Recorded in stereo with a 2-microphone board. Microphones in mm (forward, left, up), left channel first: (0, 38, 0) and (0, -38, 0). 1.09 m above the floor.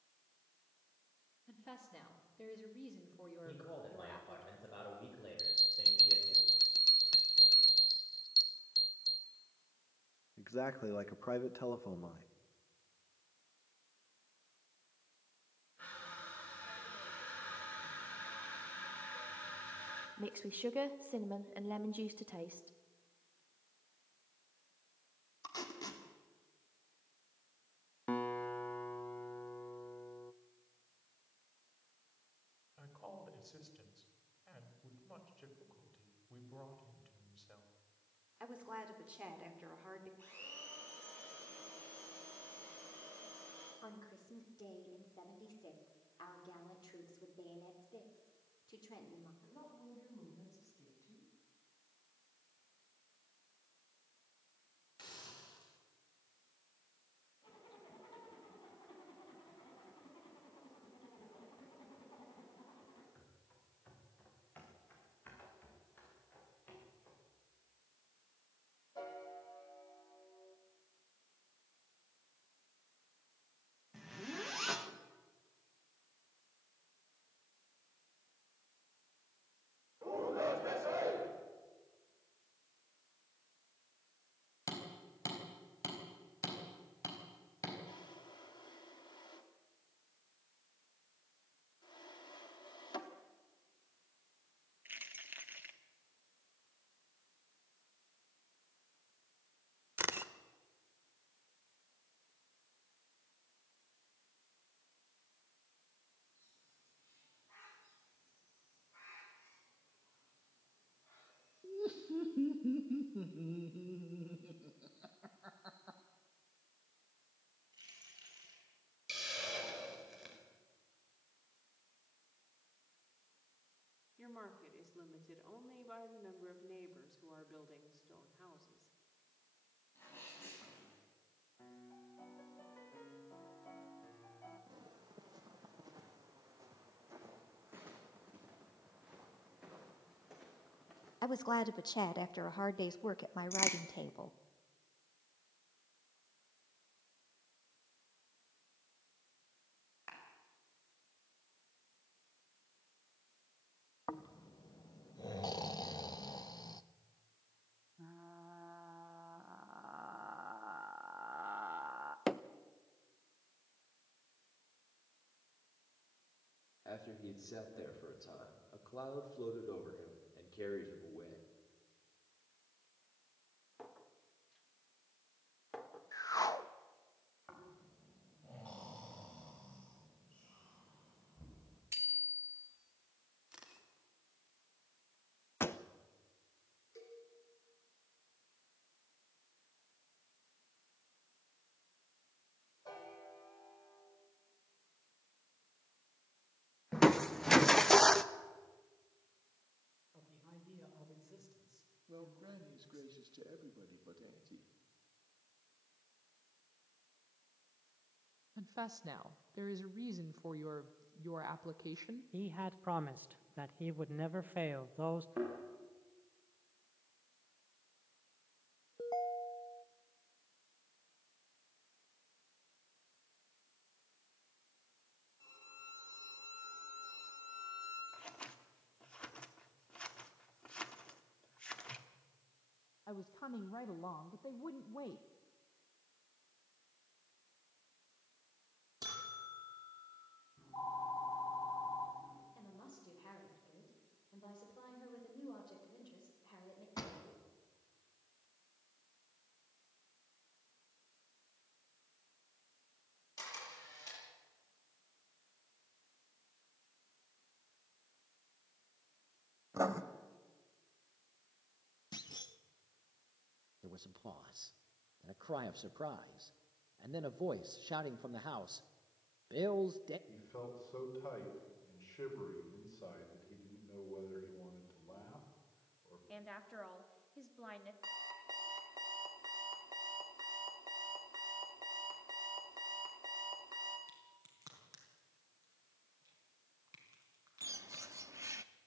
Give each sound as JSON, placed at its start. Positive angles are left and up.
{"t": 1.5, "sound": "a woman speaking", "side_deg": 30, "distance_m": 3.0}
{"t": 3.5, "sound": "a man speaking", "side_deg": 60, "distance_m": 4.0}
{"t": 5.4, "sound": "a bell", "side_deg": 70, "distance_m": 1.1}
{"t": 10.4, "sound": "a man speaking", "side_deg": 40, "distance_m": 0.9}
{"t": 15.8, "sound": "crushing", "side_deg": 20, "distance_m": 3.5}
{"t": 20.2, "sound": "a woman speaking", "side_deg": -20, "distance_m": 1.2}
{"t": 25.4, "sound": "tape being pulled", "side_deg": 55, "distance_m": 2.0}
{"t": 28.1, "sound": "a guitar", "side_deg": 20, "distance_m": 0.5}
{"t": 32.8, "sound": "a woman speaking", "side_deg": 10, "distance_m": 3.0}
{"t": 38.4, "sound": "a woman speaking", "side_deg": -15, "distance_m": 3.5}
{"t": 40.2, "sound": "a blender", "side_deg": 25, "distance_m": 9.0}
{"t": 43.8, "sound": "a woman speaking", "side_deg": 65, "distance_m": 3.5}
{"t": 49.4, "sound": "a woman speaking", "side_deg": 45, "distance_m": 7.0}
{"t": 55.0, "sound": "a hiss", "side_deg": 75, "distance_m": 4.0}
{"t": 57.4, "sound": "a zipper", "side_deg": 85, "distance_m": 5.0}
{"t": 63.1, "sound": "running footsteps", "side_deg": 20, "distance_m": 6.0}
{"t": 69.0, "sound": "a piano", "side_deg": 55, "distance_m": 3.0}
{"t": 73.9, "sound": "a zipper", "side_deg": -5, "distance_m": 1.4}
{"t": 80.0, "sound": "a shout", "side_deg": -40, "distance_m": 4.0}
{"t": 84.7, "sound": "hammering", "side_deg": 45, "distance_m": 4.0}
{"t": 87.9, "sound": "a drawer", "side_deg": 75, "distance_m": 1.4}
{"t": 94.8, "sound": "keys jangling", "side_deg": -25, "distance_m": 1.2}
{"t": 100.0, "sound": "a camera shutter", "side_deg": -30, "distance_m": 0.9}
{"t": 106.3, "sound": "a bird", "side_deg": 30, "distance_m": 9.0}
{"t": 111.6, "sound": "laughter", "side_deg": -15, "distance_m": 1.4}
{"t": 117.7, "sound": "keys jangling", "side_deg": -60, "distance_m": 8.5}
{"t": 119.1, "sound": "a hiss", "side_deg": -5, "distance_m": 4.0}
{"t": 124.2, "sound": "a woman speaking", "side_deg": 0, "distance_m": 2.5}
{"t": 129.9, "sound": "a sneeze", "side_deg": 30, "distance_m": 9.0}
{"t": 131.6, "sound": "a piano", "side_deg": 30, "distance_m": 3.5}
{"t": 134.7, "sound": "footsteps", "side_deg": -65, "distance_m": 4.0}
{"t": 141.2, "sound": "a woman speaking", "side_deg": 65, "distance_m": 0.8}
{"t": 143.5, "sound": "a crack", "side_deg": 35, "distance_m": 0.9}
{"t": 150.1, "sound": "a clap", "side_deg": 35, "distance_m": 4.5}
{"t": 154.1, "sound": "snoring", "side_deg": 60, "distance_m": 0.7}
{"t": 158.0, "sound": "frying", "side_deg": -25, "distance_m": 0.9}
{"t": 162.3, "sound": "hammering", "side_deg": 5, "distance_m": 0.6}
{"t": 166.8, "sound": "a man speaking", "side_deg": 55, "distance_m": 3.5}
{"t": 173.8, "sound": "a clink", "side_deg": 0, "distance_m": 1.5}
{"t": 176.1, "sound": "a whoosh", "side_deg": 50, "distance_m": 0.7}
{"t": 177.5, "sound": "snoring", "side_deg": 20, "distance_m": 5.0}
{"t": 181.9, "sound": "a bicycle bell", "side_deg": -35, "distance_m": 2.5}
{"t": 183.5, "sound": "a camera shutter", "side_deg": -10, "distance_m": 3.0}
{"t": 185.6, "sound": "a pop", "side_deg": 30, "distance_m": 0.6}
{"t": 186.9, "sound": "a cowbell", "side_deg": 45, "distance_m": 4.0}
{"t": 192.8, "sound": "a piano", "side_deg": 60, "distance_m": 4.0}
{"t": 196.9, "sound": "crushing", "side_deg": 5, "distance_m": 0.8}
{"t": 200.1, "sound": "a man speaking", "side_deg": -5, "distance_m": 4.5}
{"t": 202.1, "sound": "a man speaking", "side_deg": -80, "distance_m": 2.0}
{"t": 208.6, "sound": "a woman speaking", "side_deg": -55, "distance_m": 0.7}
{"t": 212.3, "sound": "a man speaking", "side_deg": -25, "distance_m": 0.6}
{"t": 215.4, "sound": "a thud", "side_deg": -20, "distance_m": 9.5}
{"t": 219.0, "sound": "a ringtone", "side_deg": 70, "distance_m": 0.6}
{"t": 225.4, "sound": "a violin", "side_deg": 50, "distance_m": 7.5}
{"t": 228.1, "sound": "scissors", "side_deg": 15, "distance_m": 1.2}
{"t": 233.1, "sound": "a woman speaking", "side_deg": 65, "distance_m": 0.7}
{"t": 239.0, "sound": "a buzzer", "side_deg": -55, "distance_m": 7.5}
{"t": 240.6, "sound": "a phone ringing", "side_deg": 70, "distance_m": 8.0}
{"t": 242.6, "sound": "a woman speaking", "side_deg": 80, "distance_m": 4.0}
{"t": 247.0, "sound": "a pop", "side_deg": 55, "distance_m": 3.0}
{"t": 253.4, "sound": "a camera shutter", "side_deg": 50, "distance_m": 8.0}
{"t": 259.7, "sound": "writing", "side_deg": -40, "distance_m": 1.1}
{"t": 262.1, "sound": "a clunk", "side_deg": 70, "distance_m": 0.8}
{"t": 263.8, "sound": "a man speaking", "side_deg": -75, "distance_m": 0.8}
{"t": 270.3, "sound": "a man speaking", "side_deg": 50, "distance_m": 5.0}
{"t": 276.3, "sound": "a woman speaking", "side_deg": 5, "distance_m": 2.0}
{"t": 278.0, "sound": "an alarm clock", "side_deg": -55, "distance_m": 2.5}
{"t": 284.1, "sound": "a crack", "side_deg": -45, "distance_m": 5.0}
{"t": 287.6, "sound": "a bird", "side_deg": -40, "distance_m": 0.8}